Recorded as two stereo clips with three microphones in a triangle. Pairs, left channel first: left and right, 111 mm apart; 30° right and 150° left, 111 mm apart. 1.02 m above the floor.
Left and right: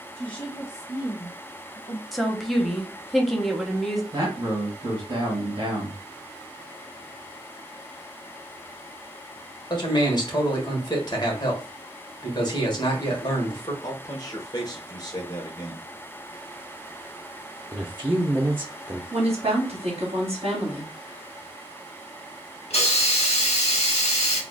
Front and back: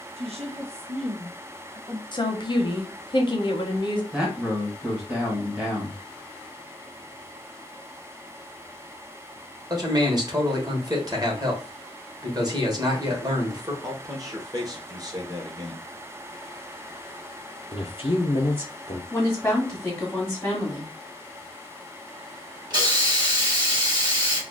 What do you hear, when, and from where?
0.2 s a woman speaking: 170° left, 0.9 m; by 2.0 s 85° left, 0.8 m
2.1 s a woman speaking: straight ahead, 0.7 m
4.1 s a man speaking: 125° right, 1.5 m
9.7 s a man speaking: 115° left, 1.1 m
13.8 s a man speaking: 120° left, 0.9 m
17.7 s a man speaking: 35° right, 0.6 m
19.1 s a woman speaking: 105° right, 1.2 m
22.7 s a hiss: 100° left, 1.0 m